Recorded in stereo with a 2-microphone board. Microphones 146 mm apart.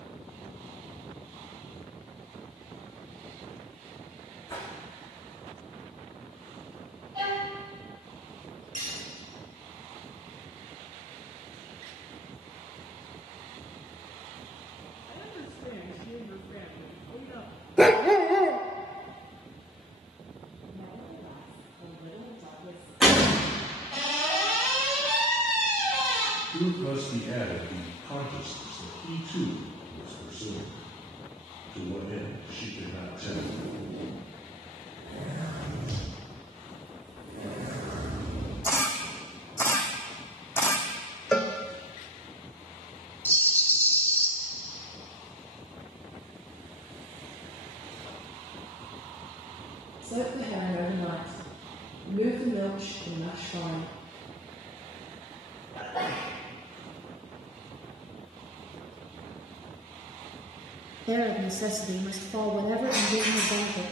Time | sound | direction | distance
4.5 | a whoosh | 20° left (ahead or behind) | 3.5 m
7.2 | a violin | 30° right (ahead or behind) | 3 m
8.8 | cutlery clinking | 60° right (ahead or behind) | 4 m
15.1 | a woman speaking | 20° left (ahead or behind) | 1.4 m
17.8 | a dog barking | centre (ahead or behind) | 0.7 m
20.7 | a woman speaking | 50° right (ahead or behind) | 3.5 m
23.0 | a door slam | centre (ahead or behind) | 6 m
26.5 | a man speaking | 5° left (ahead or behind) | 5 m
33.2 | a zipper | 75° right (ahead or behind) | 4 m
38.6 | a camera shutter | 15° left (ahead or behind) | 1.2 m
41.3 | a cowbell | 5° left (ahead or behind) | 1.7 m
43.2 | a rattle | 10° left (ahead or behind) | 0.9 m
50.0 | a woman speaking | 45° right (ahead or behind) | 2 m
55.8 | a sneeze | 20° left (ahead or behind) | 4.5 m
61.1 | a woman speaking | 25° right (ahead or behind) | 1.4 m
62.8 | a rattle | 10° right (ahead or behind) | 6 m